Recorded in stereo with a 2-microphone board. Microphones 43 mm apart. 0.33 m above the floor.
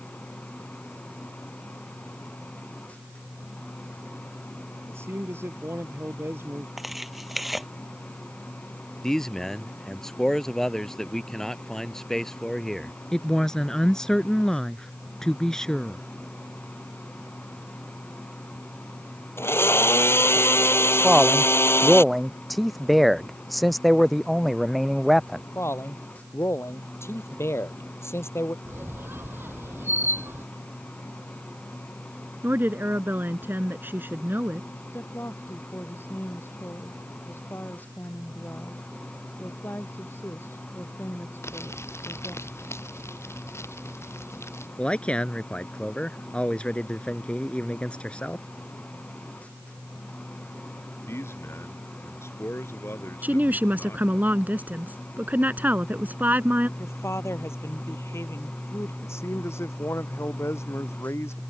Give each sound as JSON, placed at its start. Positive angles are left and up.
{"t": 4.9, "sound": "a man speaking", "side_deg": -70}
{"t": 6.8, "sound": "tearing paper", "side_deg": 0}
{"t": 9.0, "sound": "a man speaking", "side_deg": 10}
{"t": 13.1, "sound": "a woman speaking", "side_deg": 10}
{"t": 19.4, "sound": "a blender", "side_deg": 65}
{"t": 21.0, "sound": "a man speaking", "side_deg": 0}
{"t": 25.6, "sound": "a man speaking", "side_deg": 75}
{"t": 28.6, "sound": "a squeak", "side_deg": -55}
{"t": 32.4, "sound": "a woman speaking", "side_deg": -50}
{"t": 34.9, "sound": "a woman speaking", "side_deg": 55}
{"t": 41.4, "sound": "crumpling", "side_deg": 75}
{"t": 44.8, "sound": "a man speaking", "side_deg": 30}
{"t": 51.1, "sound": "a man speaking", "side_deg": 75}
{"t": 53.2, "sound": "a woman speaking", "side_deg": -40}
{"t": 56.8, "sound": "a woman speaking", "side_deg": 80}
{"t": 59.0, "sound": "a man speaking", "side_deg": 75}